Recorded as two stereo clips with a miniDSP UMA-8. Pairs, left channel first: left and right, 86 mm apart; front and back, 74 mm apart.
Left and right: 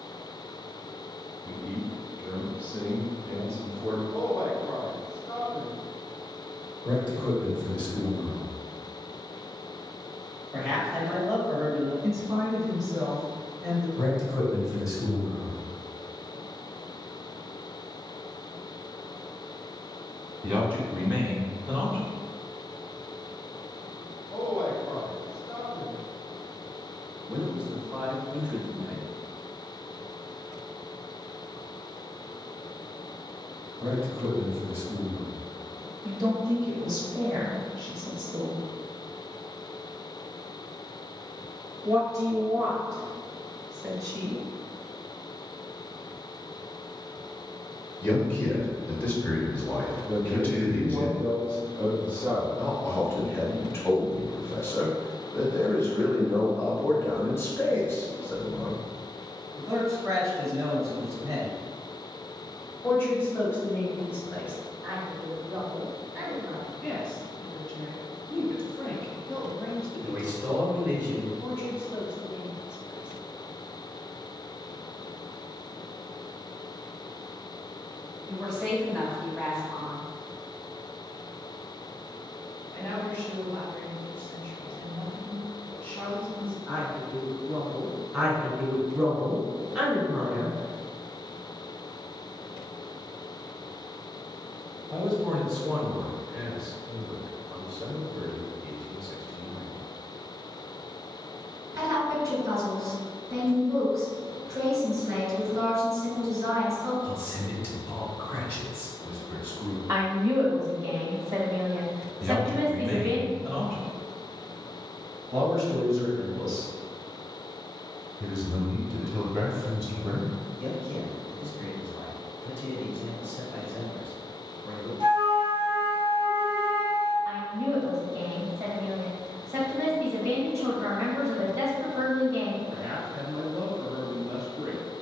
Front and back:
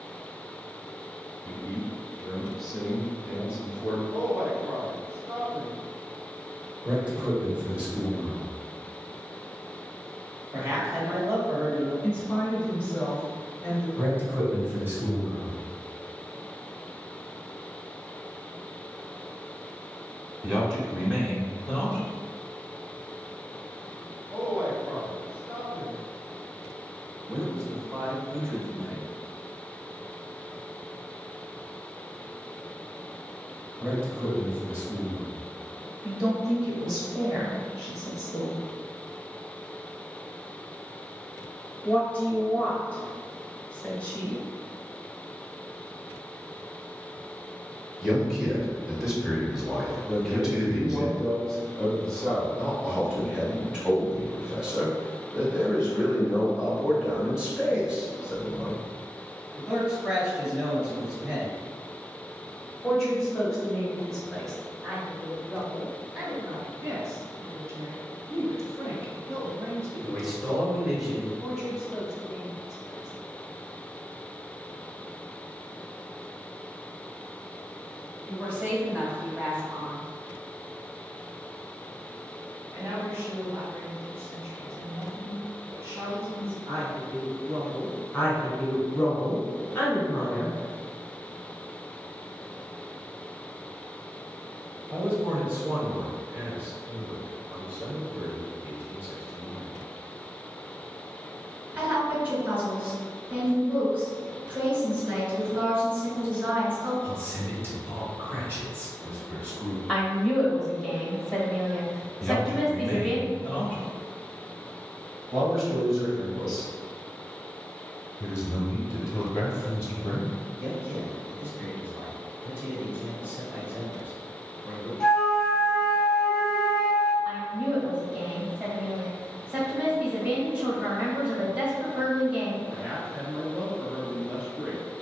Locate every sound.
1.4 s a man speaking: 20° left, 1.0 m; by 4.0 s 125° right, 1.4 m
4.1 s a man speaking: 135° left, 1.1 m
6.8 s a man speaking: 140° left, 1.3 m
10.5 s a man speaking: straight behind, 1.3 m
12.0 s a woman speaking: 65° right, 1.2 m
14.0 s a man speaking: 125° left, 1.5 m
20.4 s a man speaking: 90° right, 0.9 m
24.3 s a man speaking: 125° left, 1.7 m
27.3 s a man speaking: 165° right, 1.0 m
33.8 s a man speaking: 140° right, 1.5 m
36.0 s a woman speaking: 120° right, 1.2 m
41.8 s a woman speaking: 65° right, 1.0 m
48.0 s a man speaking: 110° left, 0.8 m
50.1 s a man speaking: 85° right, 0.8 m
52.6 s a man speaking: 110° left, 1.4 m
59.6 s a man speaking: 115° right, 1.5 m
62.8 s a woman speaking: 80° left, 1.2 m
64.8 s a woman speaking: 105° right, 1.2 m
66.8 s a woman speaking: 165° left, 1.2 m
70.0 s a man speaking: 110° right, 1.4 m
71.4 s a woman speaking: 105° left, 1.3 m
78.3 s a woman speaking: 165° right, 1.2 m
82.7 s a woman speaking: 145° left, 1.8 m
86.7 s a woman speaking: 165° left, 1.6 m
88.1 s a woman speaking: 15° right, 1.2 m
94.9 s a man speaking: 170° left, 0.9 m
101.7 s a woman speaking: 130° right, 1.9 m
107.0 s a man speaking: 140° left, 1.6 m
109.9 s a woman speaking: 90° right, 1.0 m
112.2 s a man speaking: 20° left, 0.8 m
115.3 s a man speaking: 115° right, 1.4 m
118.2 s a man speaking: 35° right, 1.0 m
120.6 s a man speaking: 140° left, 1.3 m
125.0 s a flute: 85° right, 0.5 m
127.2 s a woman speaking: 115° right, 1.3 m
132.7 s a man speaking: 115° right, 1.7 m